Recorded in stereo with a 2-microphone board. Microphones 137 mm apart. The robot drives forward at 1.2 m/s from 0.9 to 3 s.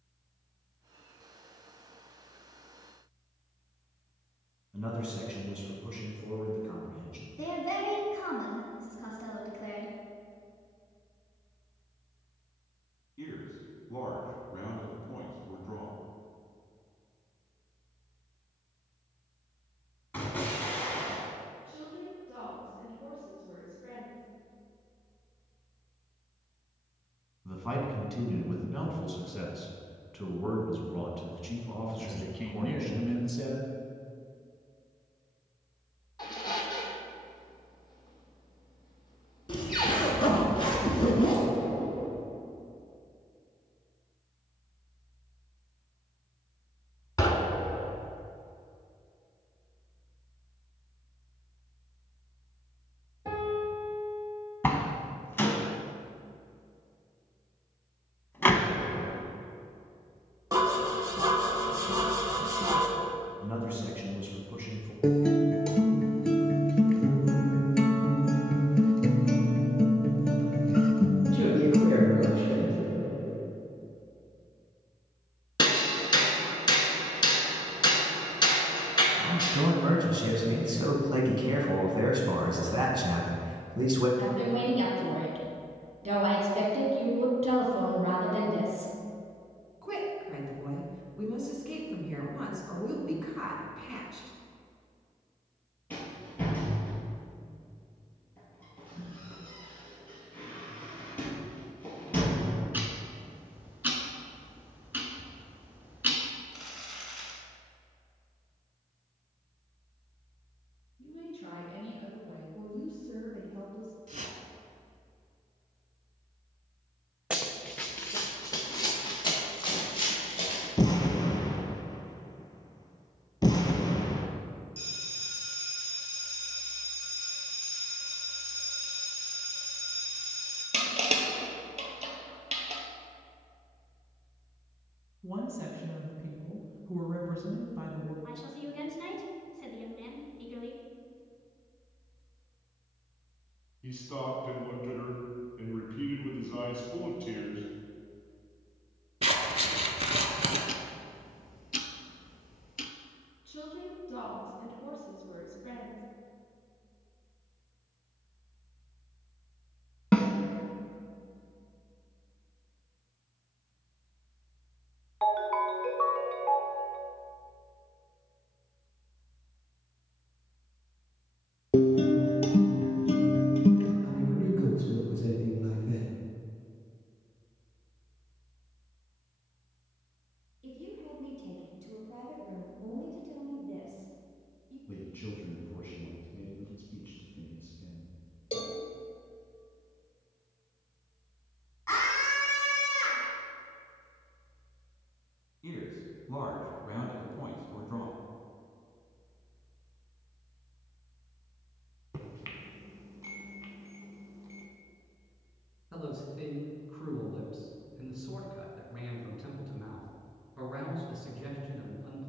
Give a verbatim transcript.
Another section was for pushing forward the comprehension. They are very common, Missus Costello declared. Ears, large, round at the points, were drawn. Children, dogs, and horses were expressed. The fight continued with doubtful success, till word was brought to the chief officers As they of the came near, the men said, Another section was for pushing forward. To declare elections. Oh, still an emergency, isn't he? So plaguey careful if they're as far as that chap. Police whip. I've been waiting out for it. Though I expected you would telephone rather than this. Quick, cried the boy. We must escape from here at once, or we will be caught and patched. You may try any other way. Will you serve a helpless... One section of the people, who were represented by the... I shall see you again tonight, said the young man, eagerly. He stopped and looked at her, and repeated with his eyes full of tears, Children, dogs, and horses were its friends. I never knew Cook's work was anything like that. If you had me taken to a private room only to tell me this... You... The children in portion light made a little speech to Phineas and... Ears, large, round at the points, were drawn. Ella's thin, cruel lips, and the sword cut that ran from temple to mouth, aroused a suggestion of an unpleasant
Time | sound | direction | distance
4.7 | a man speaking | 5° right (ahead or behind) | 1.9 m
7.4 | a woman speaking | 25° left (ahead or behind) | 1.2 m
13.2 | a man speaking | 25° left (ahead or behind) | 1.3 m
20.1 | an explosion | 15° left (ahead or behind) | 1.1 m
21.6 | a woman speaking | 15° right (ahead or behind) | 2 m
27.4 | a man speaking | centre (ahead or behind) | 1.4 m
32.0 | a man speaking | centre (ahead or behind) | 1.0 m
36.2 | a squeak | 30° left (ahead or behind) | 1.2 m
39.5 | a zipper | 40° left (ahead or behind) | 1.1 m
47.2 | knocking | 30° left (ahead or behind) | 0.9 m
53.2 | a piano | 25° right (ahead or behind) | 1.5 m
54.6 | a door slam | 15° left (ahead or behind) | 0.7 m
60.5 | dishes clattering | 25° right (ahead or behind) | 0.7 m
63.4 | a man speaking | 15° right (ahead or behind) | 1.6 m
65.0 | a guitar | 5° left (ahead or behind) | 0.7 m
71.3 | a man speaking | 30° right (ahead or behind) | 2.0 m
75.6 | hammering | 35° left (ahead or behind) | 1.0 m
79.2 | a man speaking | 35° right (ahead or behind) | 1.3 m
84.2 | a woman speaking | 55° right (ahead or behind) | 1.9 m
89.8 | a woman speaking | 5° right (ahead or behind) | 2 m
95.9 | a rattle | 15° left (ahead or behind) | 2 m
102.7 | ticking | 15° right (ahead or behind) | 1.1 m
106.5 | crumpling | centre (ahead or behind) | 1.4 m
111.0 | a woman speaking | 45° left (ahead or behind) | 2 m
112.5 | a woman speaking | 40° right (ahead or behind) | 2 m
114.1 | a whoosh | 60° right (ahead or behind) | 0.6 m
117.3 | running footsteps | 10° right (ahead or behind) | 0.7 m
120.8 | an explosion | 30° left (ahead or behind) | 0.5 m
124.8 | a bell | 55° right (ahead or behind) | 1.9 m
130.7 | crushing | 55° right (ahead or behind) | 1.0 m
135.2 | a woman speaking | 20° right (ahead or behind) | 1.1 m
138.2 | a woman speaking | 5° left (ahead or behind) | 1.5 m
143.8 | a man speaking | 10° left (ahead or behind) | 1.6 m
149.2 | scissors | 50° right (ahead or behind) | 0.6 m
150.7 | ticking | 80° left | 0.5 m
153.4 | a woman speaking | 45° left (ahead or behind) | 2.5 m
160.1 | a snare drum | 10° left (ahead or behind) | 0.6 m
165.2 | a ringtone | 10° left (ahead or behind) | 0.7 m
171.7 | a guitar | 50° left (ahead or behind) | 0.6 m
174.0 | a man speaking | 15° left (ahead or behind) | 2 m
180.6 | a woman speaking | 60° right (ahead or behind) | 2 m
184.9 | a man speaking | 15° left (ahead or behind) | 1.2 m
188.5 | a cowbell | 40° left (ahead or behind) | 1.0 m
191.9 | a scream | 20° left (ahead or behind) | 1.7 m
195.6 | a man speaking | 25° left (ahead or behind) | 1.7 m
202.1 | a microwave | 25° right (ahead or behind) | 0.9 m
205.9 | a man speaking | 5° right (ahead or behind) | 2 m